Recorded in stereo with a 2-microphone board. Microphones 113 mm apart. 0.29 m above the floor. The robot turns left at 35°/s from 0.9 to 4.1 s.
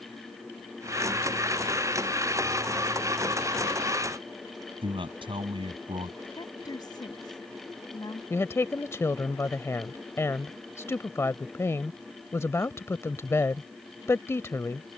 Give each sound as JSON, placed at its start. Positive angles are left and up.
{"t": 4.8, "sound": "a man speaking", "side_deg": -50}
{"t": 6.4, "sound": "a woman speaking", "side_deg": 40}
{"t": 8.3, "sound": "a woman speaking", "side_deg": 25}